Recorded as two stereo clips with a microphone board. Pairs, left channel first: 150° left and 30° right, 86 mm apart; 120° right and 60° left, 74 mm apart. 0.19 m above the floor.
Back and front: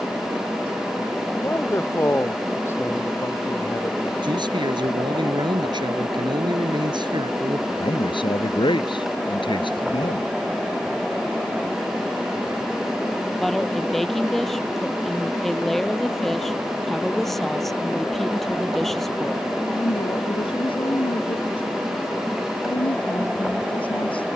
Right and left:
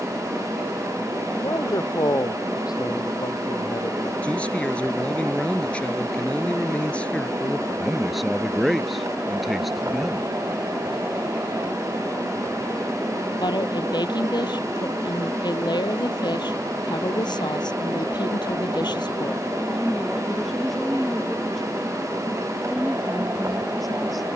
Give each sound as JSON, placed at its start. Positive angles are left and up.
{"t": 1.3, "sound": "a man speaking", "azimuth_deg": -150}
{"t": 4.2, "sound": "a man speaking", "azimuth_deg": -50}
{"t": 7.8, "sound": "a man speaking", "azimuth_deg": 150}
{"t": 13.4, "sound": "a woman speaking", "azimuth_deg": -120}
{"t": 19.6, "sound": "a woman speaking", "azimuth_deg": 150}